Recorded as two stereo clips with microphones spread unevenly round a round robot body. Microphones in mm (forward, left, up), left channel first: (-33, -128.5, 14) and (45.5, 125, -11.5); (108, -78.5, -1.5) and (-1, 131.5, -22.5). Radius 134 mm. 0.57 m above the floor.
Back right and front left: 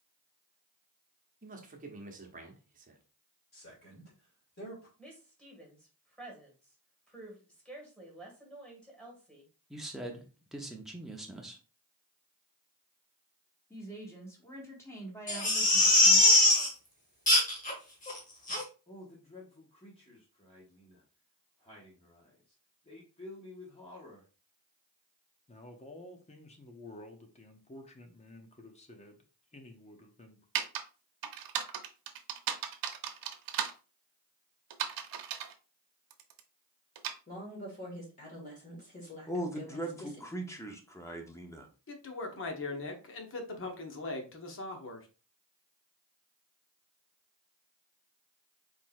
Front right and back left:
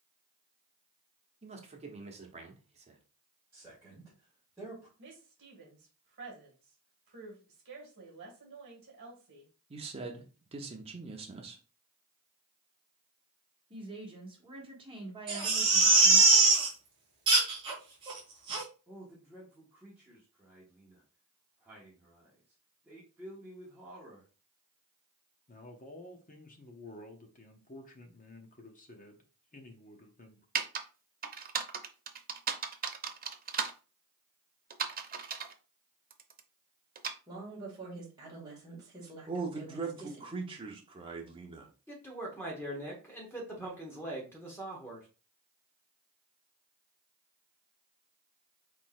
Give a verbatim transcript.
"You must forgive me, Missus Brand," he said. "Second, there are..." Miss Stevens' presence proved scarcely less annoying to Elsie. "You said disingenuousness." These agents were entertained by abolition. "Oh, the dreadful creatures," cried Nina, hiding her eyes. "They fill me with horror." Now, of all things in the world that the unfortunate man could have said, any would have been... Long before his adolescence, his lack oh, of... "Oh, the dreadful creatures," cried Lena. "Get to work, my dear Nick, and fit the pumpkin's leg to the sawhorse."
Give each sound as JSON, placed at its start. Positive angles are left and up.
{"t": 1.4, "sound": "a man speaking", "azimuth_deg": 90, "distance_m": 1.1}
{"t": 3.5, "sound": "a man speaking", "azimuth_deg": -155, "distance_m": 2.5}
{"t": 5.0, "sound": "a woman speaking", "azimuth_deg": 165, "distance_m": 2.0}
{"t": 9.7, "sound": "a man speaking", "azimuth_deg": 155, "distance_m": 0.7}
{"t": 13.7, "sound": "a woman speaking", "azimuth_deg": 170, "distance_m": 1.5}
{"t": 15.3, "sound": "a baby crying", "azimuth_deg": -170, "distance_m": 1.6}
{"t": 18.9, "sound": "a man speaking", "azimuth_deg": -170, "distance_m": 1.3}
{"t": 25.5, "sound": "a man speaking", "azimuth_deg": -60, "distance_m": 0.7}
{"t": 30.6, "sound": "typing on a keyboard", "azimuth_deg": 65, "distance_m": 0.7}
{"t": 37.3, "sound": "a woman speaking", "azimuth_deg": -170, "distance_m": 1.9}
{"t": 39.3, "sound": "a man speaking", "azimuth_deg": 170, "distance_m": 0.8}
{"t": 41.9, "sound": "a man speaking", "azimuth_deg": -145, "distance_m": 1.0}